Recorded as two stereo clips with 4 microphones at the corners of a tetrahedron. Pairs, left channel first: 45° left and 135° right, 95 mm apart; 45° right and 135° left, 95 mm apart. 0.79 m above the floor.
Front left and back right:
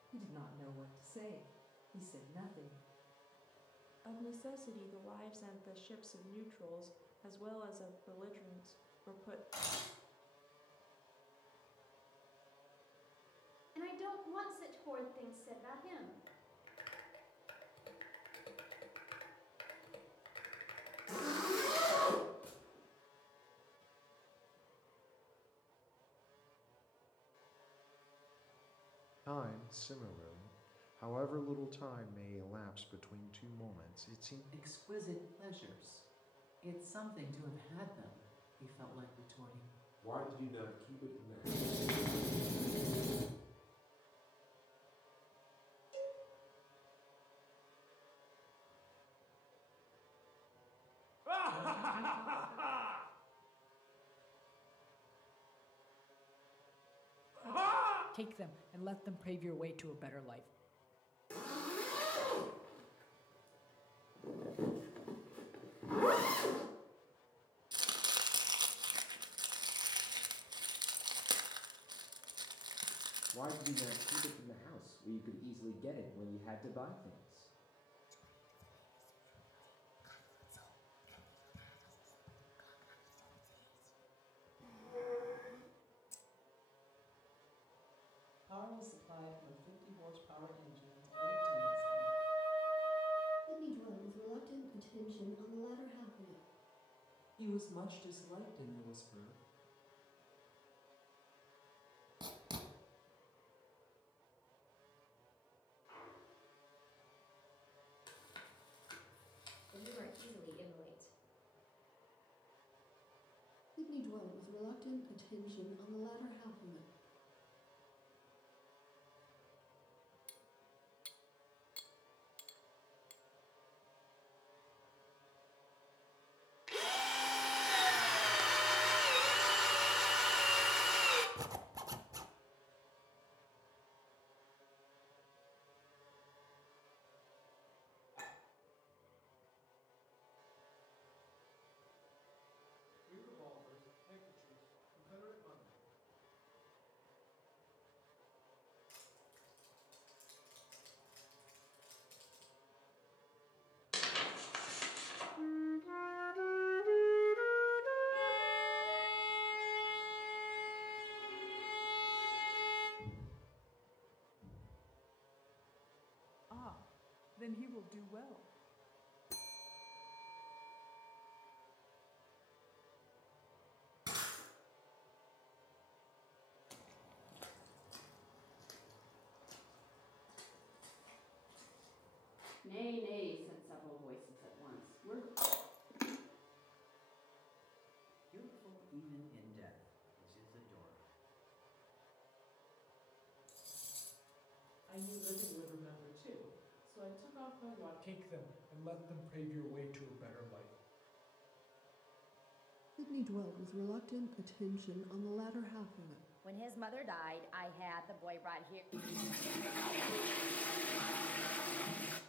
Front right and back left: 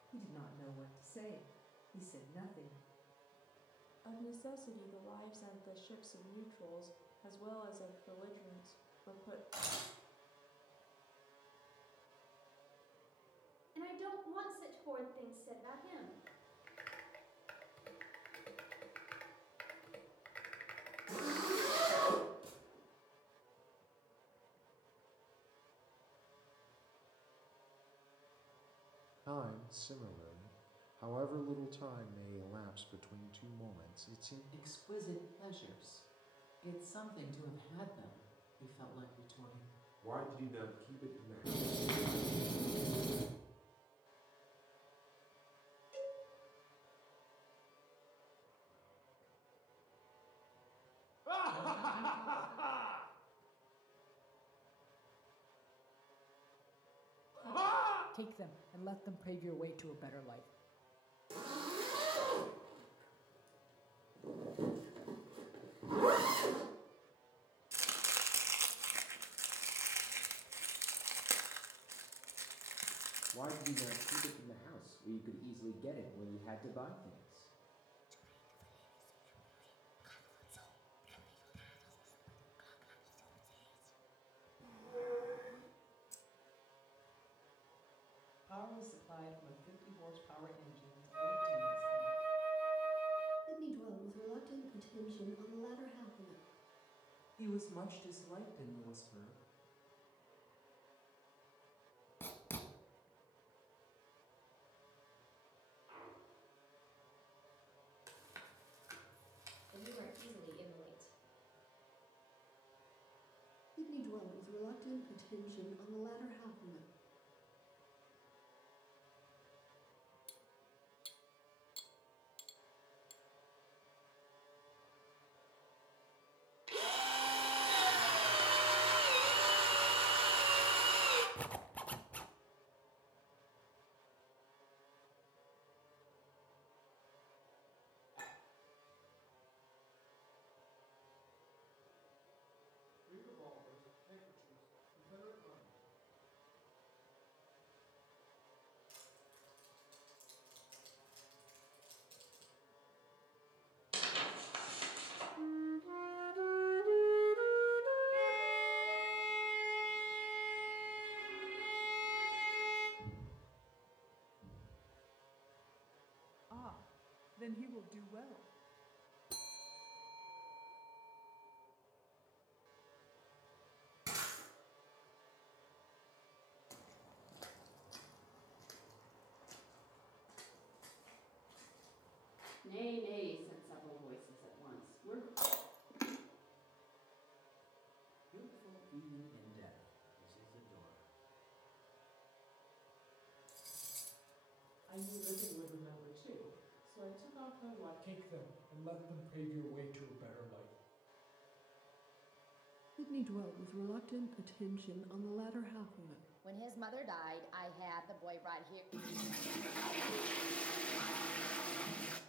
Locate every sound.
0.1 s a woman speaking: 90° right, 1.5 m
4.0 s a woman speaking: 35° right, 1.2 m
9.5 s a camera shutter: 95° left, 5 m
13.8 s a woman speaking: 140° left, 3 m
16.3 s typing on a keyboard: 30° left, 1.2 m
21.1 s a zipper: 135° left, 5.5 m
22.4 s a gunshot: 115° left, 3 m
29.3 s a man speaking: 125° left, 0.8 m
34.5 s a woman speaking: 65° right, 1.9 m
40.0 s a man speaking: 70° left, 3 m
41.4 s writing: 10° right, 3.5 m
45.9 s a cowbell: 65° left, 2.5 m
51.3 s laughter: 75° right, 1.1 m
58.1 s a man speaking: 40° right, 0.6 m
61.3 s a zipper: 120° left, 1.8 m
67.7 s chopping: 170° right, 0.6 m
73.3 s a man speaking: 5° right, 0.9 m
78.1 s whispering: 40° left, 0.9 m
84.6 s a squeak: 125° left, 4 m
86.1 s keys jangling: 5° right, 0.5 m
88.5 s a woman speaking: 120° right, 1.6 m
91.1 s a flute: 65° left, 1.6 m
93.5 s a woman speaking: 40° left, 4 m
97.4 s a woman speaking: 15° left, 2.5 m
102.2 s writing: 110° right, 1.2 m
105.9 s a clunk: 105° left, 3 m
108.1 s chewing: 80° left, 1.6 m
109.7 s a woman speaking: 115° left, 2.5 m
113.8 s a woman speaking: 10° left, 1.7 m
120.3 s cutlery clinking: 30° right, 0.6 m
126.7 s a drill: 140° left, 1.2 m
131.4 s a zipper: 115° right, 0.5 m
138.2 s a clink: 10° right, 3.5 m
143.1 s a man speaking: 145° left, 4.5 m
148.9 s crushing: 120° left, 5.5 m
153.9 s tearing paper: 130° left, 2.5 m
155.4 s a flute: 125° left, 0.6 m
158.1 s a violin: 60° left, 2.5 m
163.0 s breathing: 10° left, 3.5 m
166.5 s a woman speaking: 95° left, 0.8 m
169.3 s a bell: 105° left, 0.6 m
174.1 s breaking glass: straight behind, 3 m
176.7 s footsteps: 40° right, 0.9 m; by 182.5 s 10° left, 3.5 m
182.6 s a woman speaking: 20° right, 1.8 m
185.4 s chewing: 5° right, 0.9 m
188.3 s a man speaking: 150° left, 2 m
193.5 s cutlery clinking: 45° left, 1.1 m
194.9 s a woman speaking: 160° left, 4.5 m
198.0 s a man speaking: 140° left, 3 m
203.0 s a woman speaking: 175° right, 0.7 m
206.4 s a woman speaking: 160° left, 0.6 m
208.9 s a toilet flushing: 5° left, 0.6 m